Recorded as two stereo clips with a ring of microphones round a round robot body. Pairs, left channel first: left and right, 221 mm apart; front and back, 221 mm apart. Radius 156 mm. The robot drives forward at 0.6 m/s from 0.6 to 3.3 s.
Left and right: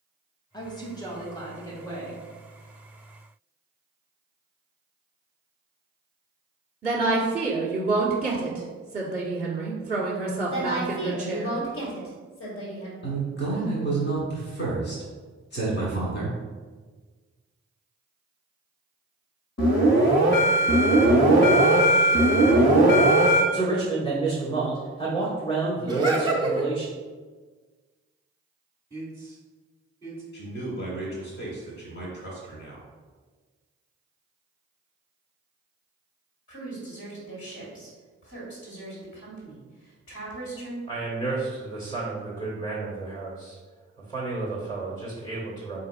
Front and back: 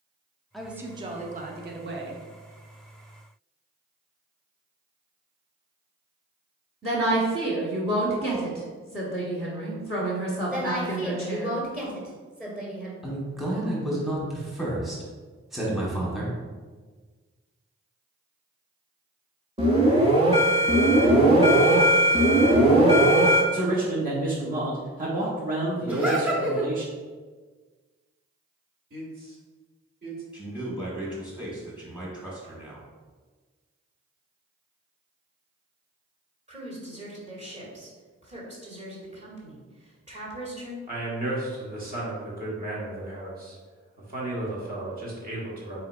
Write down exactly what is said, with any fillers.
I was too jolly glad to get away. Then I fear you won't get it, said Lady Henry, throwing herself then back I in her chair. Then I fear you won't get it, said Lady Henry. I'm glad I was not the first, said my father. Sir Richmond and Mister Mott had walked around the old circulation. It's... it's... She knew by Rachel's face that she might trust her now. Crews deserted their ships. Clerks deserted the company. Trappers turned... I am nurse to the son of the good man of the house. A funny little fellow, just able to run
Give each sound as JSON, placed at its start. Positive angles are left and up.
{"t": 0.5, "sound": "a woman speaking", "azimuth_deg": 85, "distance_m": 0.6}
{"t": 6.8, "sound": "a woman speaking", "azimuth_deg": -130, "distance_m": 1.2}
{"t": 10.5, "sound": "a woman speaking", "azimuth_deg": 95, "distance_m": 1.9}
{"t": 13.0, "sound": "a man speaking", "azimuth_deg": 90, "distance_m": 1.3}
{"t": 19.6, "sound": "an alarm", "azimuth_deg": 120, "distance_m": 1.6}
{"t": 23.5, "sound": "a man speaking", "azimuth_deg": 150, "distance_m": 0.8}
{"t": 25.9, "sound": "laughter", "azimuth_deg": -110, "distance_m": 0.6}
{"t": 28.9, "sound": "a man speaking", "azimuth_deg": -160, "distance_m": 1.4}
{"t": 30.3, "sound": "a man speaking", "azimuth_deg": 95, "distance_m": 1.6}
{"t": 36.5, "sound": "a woman speaking", "azimuth_deg": 125, "distance_m": 1.9}
{"t": 40.9, "sound": "a man speaking", "azimuth_deg": 155, "distance_m": 1.5}